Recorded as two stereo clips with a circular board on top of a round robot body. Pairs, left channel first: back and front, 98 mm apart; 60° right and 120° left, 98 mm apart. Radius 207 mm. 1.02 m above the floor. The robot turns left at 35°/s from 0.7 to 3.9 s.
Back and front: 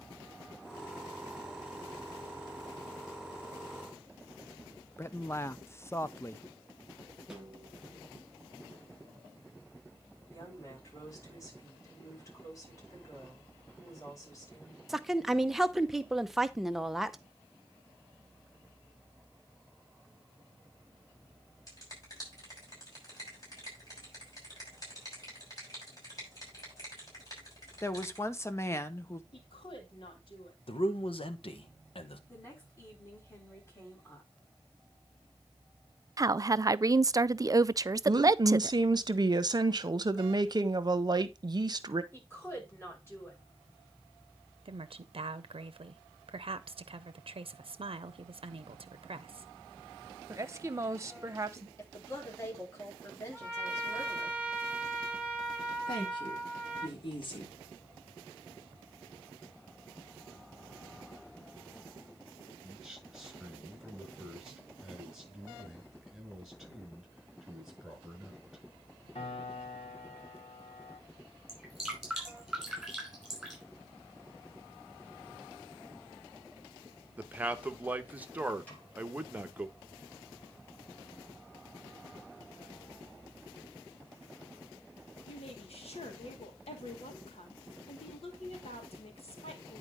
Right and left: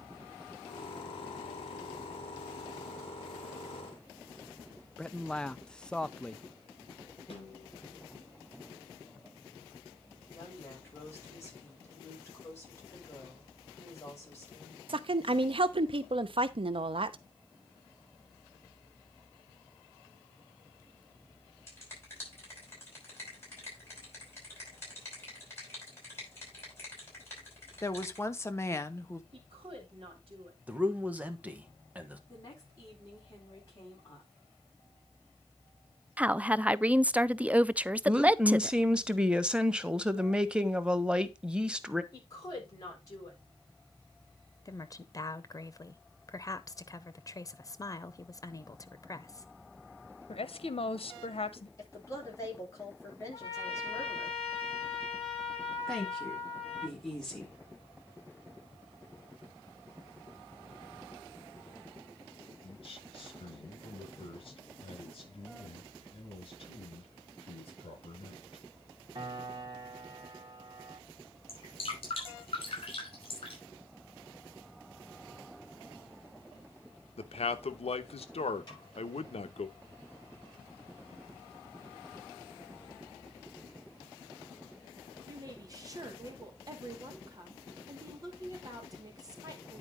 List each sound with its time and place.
5.0 s a man speaking: 135° right, 0.6 m
7.3 s a snare drum: 90° right, 5 m
10.3 s a woman speaking: 125° right, 6 m
14.9 s a woman speaking: 85° left, 0.6 m
21.7 s a finger snap: 125° right, 6.5 m
27.8 s a woman speaking: 120° right, 1.2 m
29.3 s a woman speaking: 150° left, 3 m
30.7 s a man speaking: 165° right, 1.6 m
32.3 s a woman speaking: 115° right, 7.5 m
36.2 s a woman speaking: 45° left, 0.6 m
38.0 s a woman speaking: 40° left, 1.2 m
42.1 s a woman speaking: 115° right, 5.5 m
44.6 s a woman speaking: 10° right, 0.8 m
50.3 s a woman speaking: 60° right, 1.2 m
51.8 s a woman speaking: 120° right, 3.5 m
53.3 s a trumpet: 100° right, 8 m
55.9 s a woman speaking: 145° right, 4 m
62.6 s a man speaking: 90° right, 6 m
69.2 s a piano: 170° left, 3.5 m
71.5 s dripping: 90° right, 5 m
77.2 s a man speaking: 75° right, 1.0 m
78.7 s a snare drum: 105° right, 7.5 m
85.3 s a woman speaking: 175° left, 2.5 m